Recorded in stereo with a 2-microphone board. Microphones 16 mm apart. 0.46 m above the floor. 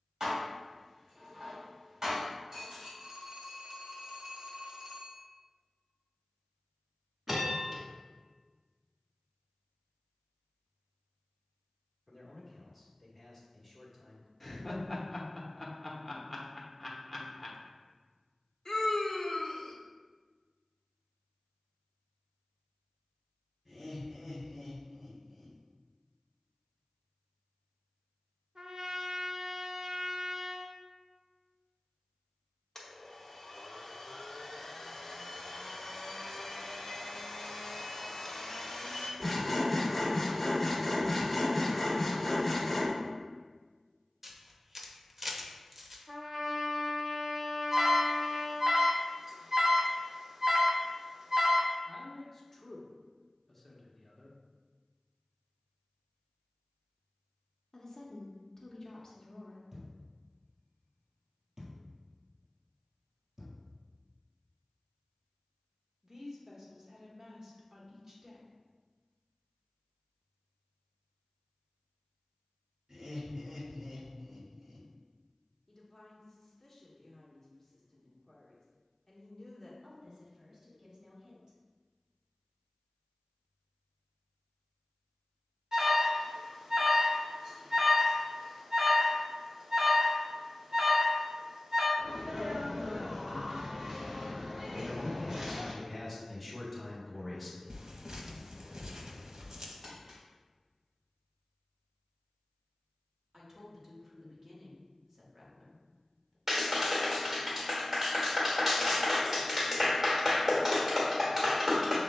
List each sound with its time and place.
0.2 s dishes clattering: 40° right (ahead or behind), 1.8 m
3.0 s a phone ringing: 65° right (ahead or behind), 1.3 m
7.3 s a bell: 20° right (ahead or behind), 1.1 m
12.1 s a man speaking: 15° left (ahead or behind), 1.2 m
14.4 s laughter: 5° left (ahead or behind), 0.9 m
18.6 s a scream: 35° left (ahead or behind), 0.8 m
23.6 s laughter: centre (ahead or behind), 1.6 m
28.6 s a trumpet: 55° right (ahead or behind), 0.5 m
32.8 s a blender: 25° left (ahead or behind), 0.8 m
39.2 s sawing: 10° left (ahead or behind), 0.7 m
44.2 s a camera shutter: 20° right (ahead or behind), 0.6 m
46.1 s a trumpet: 15° right (ahead or behind), 0.8 m
47.7 s an alarm: 25° right (ahead or behind), 0.7 m
51.9 s a man speaking: 15° left (ahead or behind), 0.7 m
57.7 s a woman speaking: 20° left (ahead or behind), 0.7 m
59.7 s a thud: 30° right (ahead or behind), 1.5 m
66.0 s a woman speaking: 35° right (ahead or behind), 1.0 m
72.9 s laughter: 35° right (ahead or behind), 1.4 m
75.7 s a woman speaking: 20° left (ahead or behind), 1.2 m
79.8 s a woman speaking: 35° right (ahead or behind), 2.0 m
85.7 s an alarm: 35° right (ahead or behind), 1.2 m
92.0 s a sneeze: 25° right (ahead or behind), 1.3 m
94.7 s a man speaking: 5° left (ahead or behind), 1.4 m
97.7 s tearing paper: 55° right (ahead or behind), 0.7 m
99.8 s crumpling: 50° right (ahead or behind), 1.8 m
103.3 s a woman speaking: 30° right (ahead or behind), 1.2 m
106.5 s a clap: 20° right (ahead or behind), 1.2 m